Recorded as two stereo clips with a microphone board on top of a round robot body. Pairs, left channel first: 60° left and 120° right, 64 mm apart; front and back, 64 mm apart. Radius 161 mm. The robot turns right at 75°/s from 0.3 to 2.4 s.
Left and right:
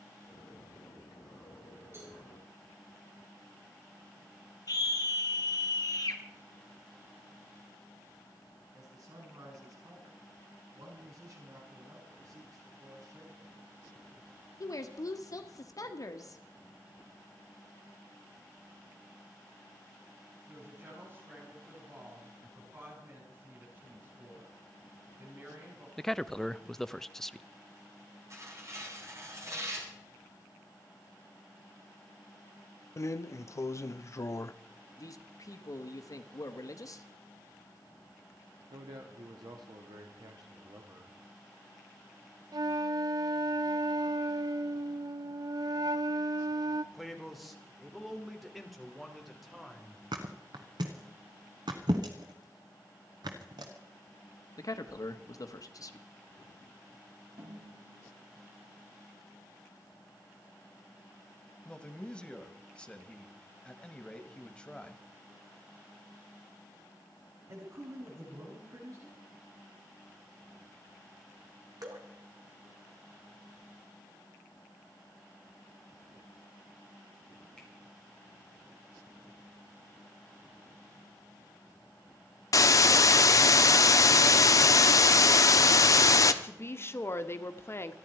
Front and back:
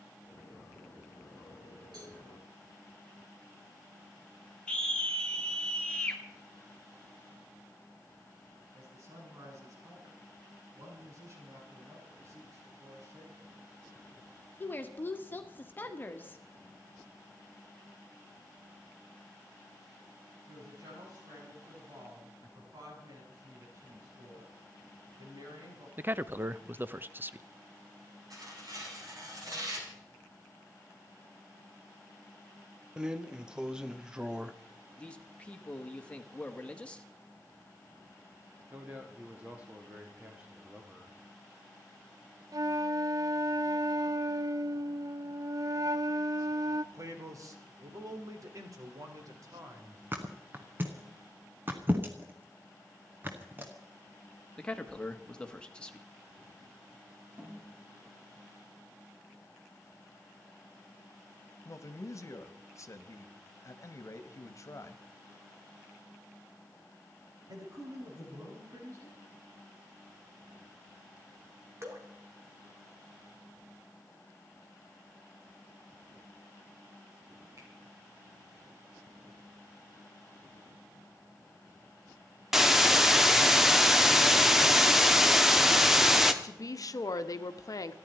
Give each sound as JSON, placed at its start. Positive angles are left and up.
{"t": 1.9, "sound": "a cowbell", "azimuth_deg": -170, "distance_m": 8.5}
{"t": 4.7, "sound": "a scream", "azimuth_deg": 75, "distance_m": 2.5}
{"t": 8.7, "sound": "a man speaking", "azimuth_deg": -140, "distance_m": 8.5}
{"t": 14.6, "sound": "a woman speaking", "azimuth_deg": 55, "distance_m": 1.7}
{"t": 20.5, "sound": "a woman speaking", "azimuth_deg": -170, "distance_m": 6.5}
{"t": 26.0, "sound": "a man speaking", "azimuth_deg": 145, "distance_m": 0.8}
{"t": 28.3, "sound": "tearing paper", "azimuth_deg": -160, "distance_m": 8.0}
{"t": 33.0, "sound": "a drawer", "azimuth_deg": 105, "distance_m": 0.7}
{"t": 35.0, "sound": "a man speaking", "azimuth_deg": 70, "distance_m": 1.7}
{"t": 38.7, "sound": "a man speaking", "azimuth_deg": -110, "distance_m": 1.6}
{"t": 42.5, "sound": "a flute", "azimuth_deg": -145, "distance_m": 0.5}
{"t": 46.9, "sound": "a man speaking", "azimuth_deg": 150, "distance_m": 3.0}
{"t": 50.1, "sound": "a thud", "azimuth_deg": -120, "distance_m": 0.9}
{"t": 54.6, "sound": "a man speaking", "azimuth_deg": 75, "distance_m": 1.7}
{"t": 57.4, "sound": "a snare drum", "azimuth_deg": -120, "distance_m": 6.5}
{"t": 61.6, "sound": "a man speaking", "azimuth_deg": -10, "distance_m": 1.6}
{"t": 67.5, "sound": "a man speaking", "azimuth_deg": -155, "distance_m": 7.5}
{"t": 71.8, "sound": "dripping", "azimuth_deg": -135, "distance_m": 3.5}
{"t": 77.6, "sound": "a finger snap", "azimuth_deg": 140, "distance_m": 7.5}
{"t": 82.5, "sound": "a hiss", "azimuth_deg": 95, "distance_m": 0.8}
{"t": 86.4, "sound": "a woman speaking", "azimuth_deg": 15, "distance_m": 1.2}